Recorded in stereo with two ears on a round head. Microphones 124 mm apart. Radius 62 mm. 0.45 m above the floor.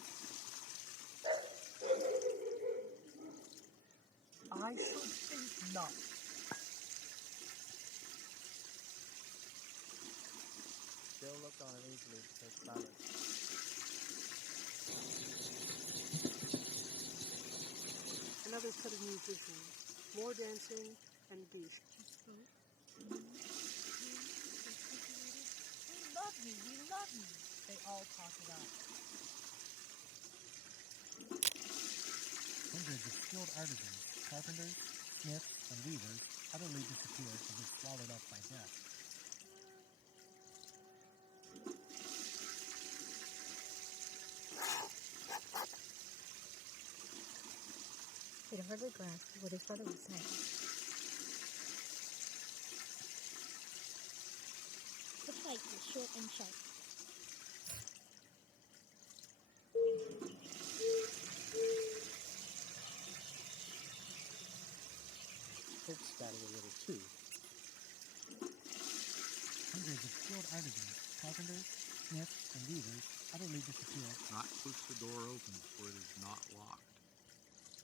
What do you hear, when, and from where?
1.2 s a dog barking: 30° right (ahead or behind); by 5.1 s 70° right (ahead or behind)
4.5 s a woman speaking: 20° right (ahead or behind)
6.5 s a clink: 15° left (ahead or behind)
11.2 s a man speaking: 20° right (ahead or behind)
14.9 s scissors: 45° right (ahead or behind)
18.4 s a woman speaking: 25° right (ahead or behind)
21.9 s a woman speaking: 65° right (ahead or behind)
25.9 s a woman speaking: centre (ahead or behind)
31.4 s a camera shutter: 50° right (ahead or behind)
32.7 s a man speaking: 15° right (ahead or behind)
39.4 s a flute: 35° right (ahead or behind)
44.5 s writing: 25° left (ahead or behind)
48.5 s a woman speaking: 25° right (ahead or behind)
55.3 s a woman speaking: 40° right (ahead or behind)
57.6 s chopping: 65° right (ahead or behind)
59.8 s a bird: 45° left (ahead or behind)
65.8 s a man speaking: 35° right (ahead or behind)
67.3 s a squeak: 45° right (ahead or behind)
69.7 s a man speaking: 10° left (ahead or behind)
74.3 s a man speaking: 5° right (ahead or behind)